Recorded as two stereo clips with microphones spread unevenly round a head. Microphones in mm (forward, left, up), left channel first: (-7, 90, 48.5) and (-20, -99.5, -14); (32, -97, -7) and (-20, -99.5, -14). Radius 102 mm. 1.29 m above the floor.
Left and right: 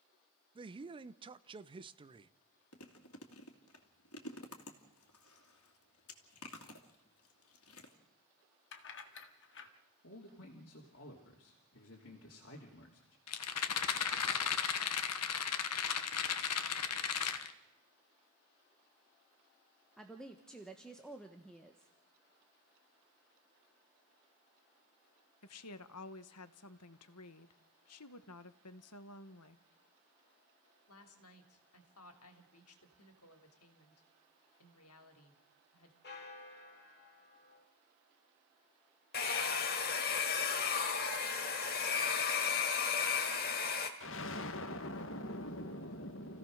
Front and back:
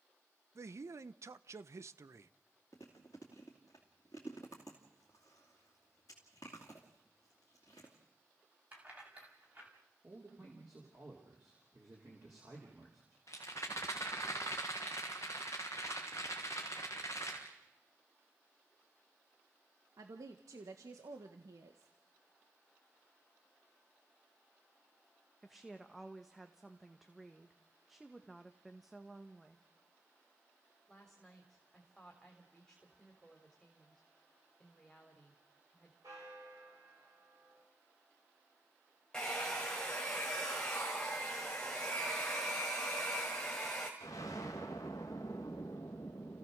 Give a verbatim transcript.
The healing touch of history. Old acquaintance of Oliver's, exhibiting decided marks. I believe, too, that she is older than he is. If she had always had something to read, she would not have been so lonely. Last night, I thought I had reached the pinnacle of attainment. In reality, I had...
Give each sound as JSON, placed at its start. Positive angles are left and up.
{"t": 0.6, "sound": "a man speaking", "azimuth_deg": -155, "distance_m": 0.9}
{"t": 2.7, "sound": "chewing", "azimuth_deg": 65, "distance_m": 2.5}
{"t": 8.7, "sound": "keys jangling", "azimuth_deg": 100, "distance_m": 1.9}
{"t": 10.0, "sound": "a man speaking", "azimuth_deg": 110, "distance_m": 3.0}
{"t": 13.3, "sound": "a rattle", "azimuth_deg": 75, "distance_m": 1.3}
{"t": 20.0, "sound": "a woman speaking", "azimuth_deg": 175, "distance_m": 1.3}
{"t": 25.4, "sound": "a woman speaking", "azimuth_deg": 95, "distance_m": 1.2}
{"t": 30.9, "sound": "a woman speaking", "azimuth_deg": 90, "distance_m": 3.0}
{"t": 36.0, "sound": "a bell", "azimuth_deg": 120, "distance_m": 3.5}
{"t": 39.1, "sound": "a hair dryer", "azimuth_deg": 75, "distance_m": 1.8}
{"t": 44.0, "sound": "an explosion", "azimuth_deg": 60, "distance_m": 1.2}